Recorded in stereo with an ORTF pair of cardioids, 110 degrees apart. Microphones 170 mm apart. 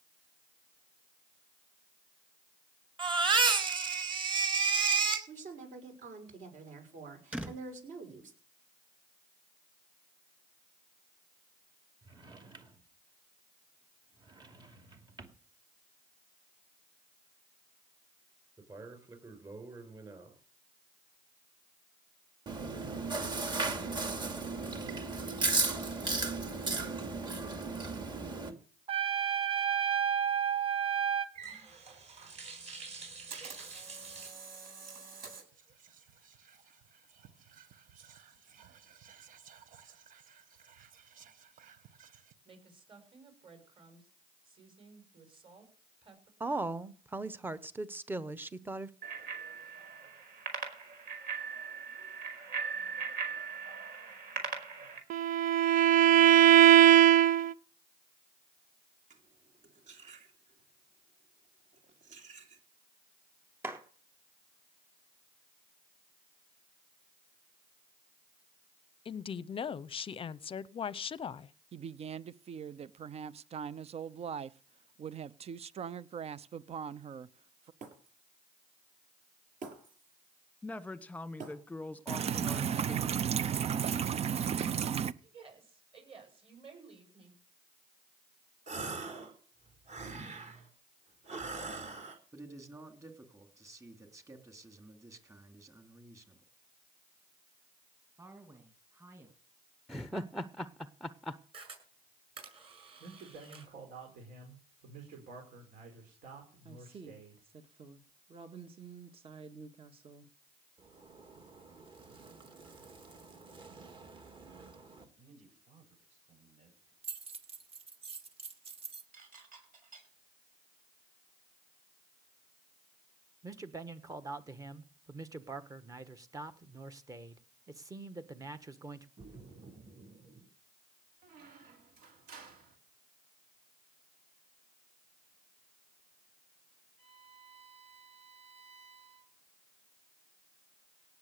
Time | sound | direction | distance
3.0 | a baby crying | 30° right | 4 m
5.3 | a woman speaking | 55° right | 6 m
7.3 | a door slam | 10° right | 2 m
12.0 | a drawer | 30° right | 2.5 m
18.6 | a man speaking | 20° right | 5.5 m
22.5 | chewing | 30° right | 2.5 m
28.9 | a trumpet | 35° right | 1.3 m
31.4 | a running tap | 45° right | 5.5 m
33.3 | a camera shutter | 65° right | 9 m
35.5 | whispering | 60° right | 1.2 m
42.5 | a woman speaking | 35° right | 6 m
46.4 | a woman speaking | 15° right | 1.1 m
49.0 | a bicycle bell | 70° right | 5 m
55.1 | a violin | 65° right | 0.7 m
59.1 | cutlery clinking | 55° right | 3 m
63.6 | a clap | 15° right | 3.5 m
69.0 | a woman speaking | 35° left | 0.7 m
71.7 | a woman speaking | 40° right | 0.8 m
77.8 | breaking glass | 55° right | 8 m
80.6 | a woman speaking | 10° left | 1.2 m
82.1 | dripping | 40° right | 0.7 m
85.2 | a woman speaking | 35° right | 8.5 m
88.7 | a gasp | 45° right | 4.5 m
92.3 | a man speaking | 20° right | 3 m
98.2 | a man speaking | 15° right | 2.5 m
99.9 | laughter | straight ahead | 0.8 m
101.5 | a camera shutter | 35° right | 7 m
103.0 | a man speaking | 70° right | 5 m
106.7 | a woman speaking | 35° right | 1.8 m
110.8 | a zipper | 30° right | 2 m
115.2 | a man speaking | 50° right | 10 m
117.0 | keys jangling | 40° right | 2.0 m
119.1 | dishes clattering | 55° right | 5.5 m
123.4 | a man speaking | 20° right | 1.4 m
129.2 | a splash | 35° right | 9 m
131.2 | a squeak | 65° right | 3 m
137.0 | a violin | 40° right | 9.5 m